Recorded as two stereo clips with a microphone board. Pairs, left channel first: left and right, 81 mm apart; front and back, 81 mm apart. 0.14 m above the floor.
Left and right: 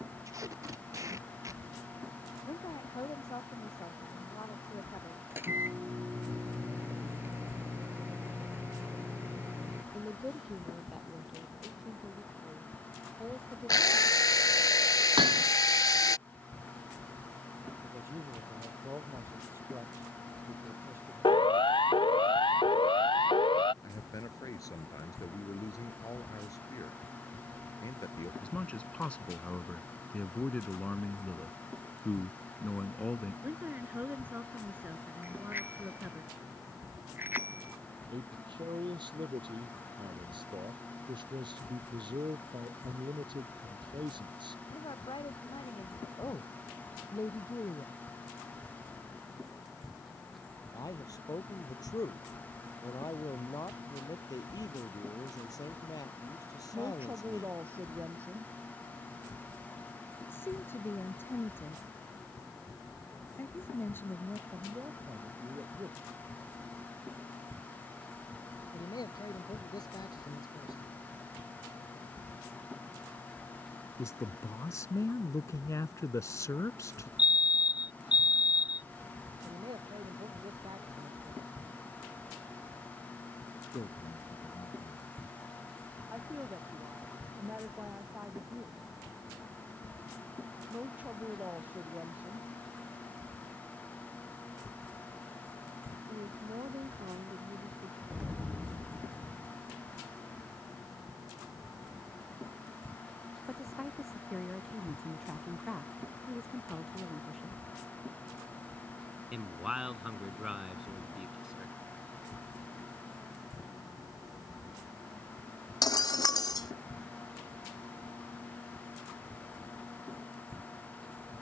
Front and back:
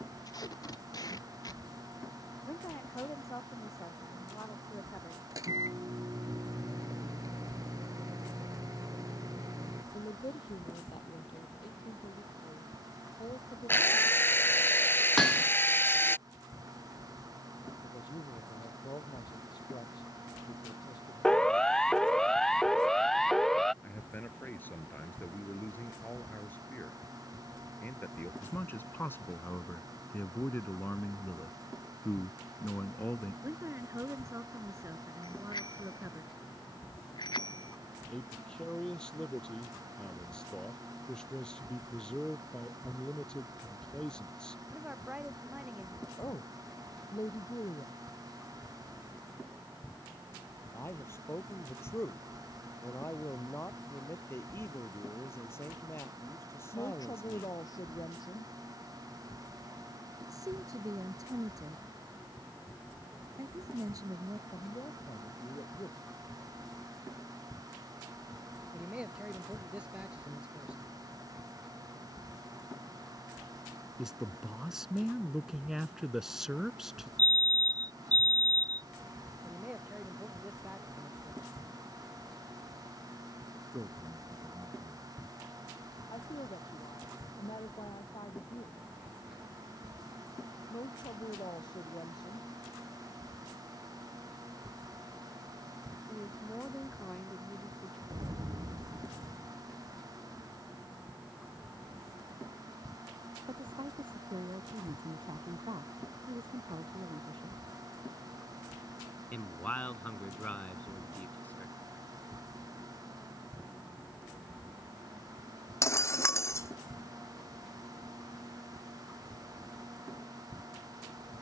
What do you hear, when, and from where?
0.2 s tape being pulled: 40° right
2.5 s a woman speaking: 55° left
5.3 s a microwave: 145° right
9.9 s a woman speaking: 5° right
13.7 s a drill: 60° left
15.2 s hammering: 85° right
17.8 s a man speaking: 30° right
21.2 s a siren: 80° left; by 23.7 s 85° left
23.8 s a man speaking: 60° left
28.4 s a man speaking: 30° left
33.4 s a woman speaking: 145° right
35.2 s a bicycle bell: 25° right
38.1 s a man speaking: 80° right
44.7 s a woman speaking: 105° left
46.2 s a woman speaking: 45° left
50.7 s a man speaking: 55° left
56.7 s a woman speaking: 35° right
60.2 s a woman speaking: 150° left
64.5 s a man speaking: 40° right
68.7 s a man speaking: 105° left
74.0 s a man speaking: 100° left
77.2 s a fire alarm: 35° right
79.4 s a man speaking: 105° right
83.6 s a man speaking: 130° left
86.1 s a woman speaking: 20° right
90.7 s a woman speaking: 20° right
96.1 s a woman speaking: 75° right
98.1 s an explosion: 160° right
103.5 s a woman speaking: straight behind
109.3 s a man speaking: 25° right
115.8 s breaking glass: 55° left